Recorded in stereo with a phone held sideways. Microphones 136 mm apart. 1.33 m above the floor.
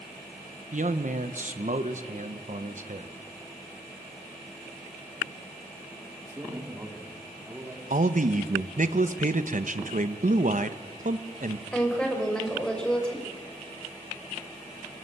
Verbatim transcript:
The young man smote his hand upon his head. All the evening, Nicholas paid attention to a blue-eyed, plump, and incredible mental agility.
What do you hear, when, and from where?
0.7 s a man speaking: 70° right (ahead or behind), 1.6 m
6.2 s a man speaking: 20° right (ahead or behind), 3.5 m
7.9 s a man speaking: 70° right (ahead or behind), 1.2 m
11.7 s a woman speaking: 5° left (ahead or behind), 5 m